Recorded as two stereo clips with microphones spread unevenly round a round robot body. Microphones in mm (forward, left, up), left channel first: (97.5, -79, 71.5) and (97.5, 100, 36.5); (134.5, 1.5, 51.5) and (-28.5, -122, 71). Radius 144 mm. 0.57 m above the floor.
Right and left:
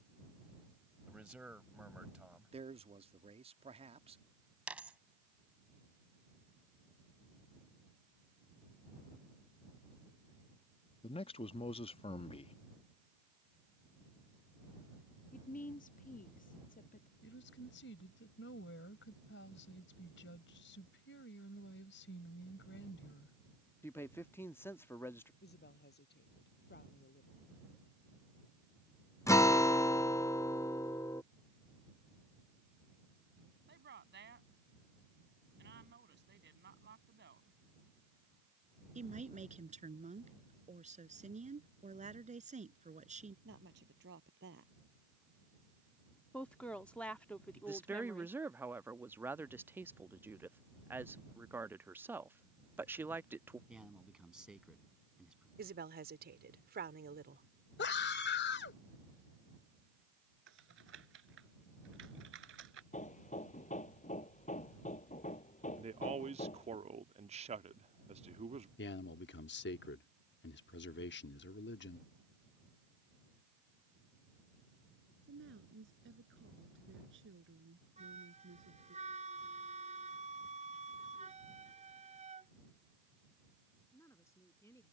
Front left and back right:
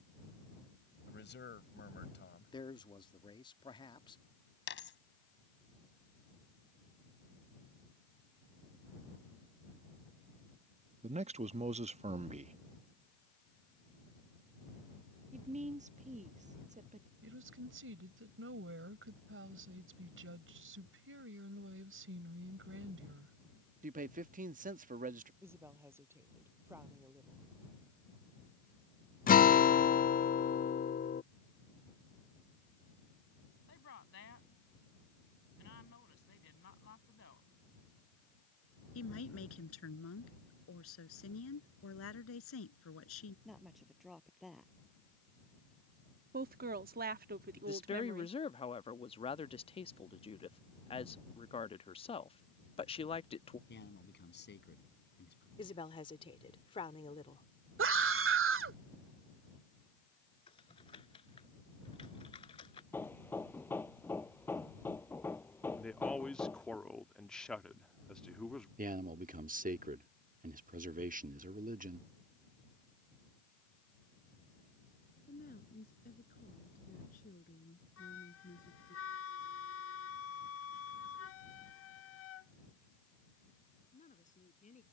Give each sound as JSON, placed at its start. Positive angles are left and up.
{"t": 1.1, "sound": "a man speaking", "azimuth_deg": 5}
{"t": 2.5, "sound": "a man speaking", "azimuth_deg": 90}
{"t": 4.7, "sound": "a dropped coin", "azimuth_deg": 5}
{"t": 11.0, "sound": "a man speaking", "azimuth_deg": -130}
{"t": 15.3, "sound": "a woman speaking", "azimuth_deg": -105}
{"t": 17.2, "sound": "a woman speaking", "azimuth_deg": -125}
{"t": 23.8, "sound": "a man speaking", "azimuth_deg": -175}
{"t": 25.4, "sound": "a woman speaking", "azimuth_deg": -65}
{"t": 29.3, "sound": "a guitar", "azimuth_deg": -10}
{"t": 33.7, "sound": "a woman speaking", "azimuth_deg": 75}
{"t": 39.0, "sound": "a woman speaking", "azimuth_deg": 40}
{"t": 43.5, "sound": "a woman speaking", "azimuth_deg": 130}
{"t": 46.3, "sound": "a woman speaking", "azimuth_deg": 180}
{"t": 47.7, "sound": "a woman speaking", "azimuth_deg": 40}
{"t": 53.7, "sound": "a man speaking", "azimuth_deg": 5}
{"t": 55.6, "sound": "a woman speaking", "azimuth_deg": 100}
{"t": 57.8, "sound": "a scream", "azimuth_deg": -130}
{"t": 60.5, "sound": "typing on a keyboard", "azimuth_deg": 110}
{"t": 62.9, "sound": "hammering", "azimuth_deg": -45}
{"t": 65.8, "sound": "a man speaking", "azimuth_deg": 120}
{"t": 68.8, "sound": "a man speaking", "azimuth_deg": -95}
{"t": 75.3, "sound": "a woman speaking", "azimuth_deg": 95}
{"t": 78.0, "sound": "a flute", "azimuth_deg": 35}
{"t": 83.9, "sound": "a woman speaking", "azimuth_deg": -15}